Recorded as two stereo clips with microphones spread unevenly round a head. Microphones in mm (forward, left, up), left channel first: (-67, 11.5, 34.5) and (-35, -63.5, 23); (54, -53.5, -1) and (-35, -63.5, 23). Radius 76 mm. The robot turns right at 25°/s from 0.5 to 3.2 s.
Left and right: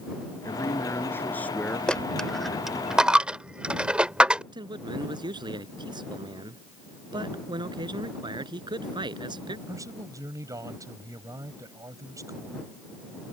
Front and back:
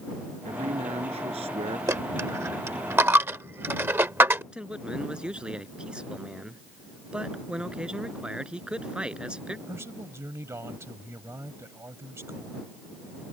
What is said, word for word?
Every man shall swear. Captain Woodman was usually a peaceful man, but when occasion required, he could fight as fear. Percival journeyed on till he arrived at Arthur's court.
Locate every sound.
0.5 s a man speaking: 160° left; by 1.8 s 165° right
1.9 s a dropped coin: straight behind; by 4.4 s 150° right
4.5 s a man speaking: 95° right
9.7 s a man speaking: 115° right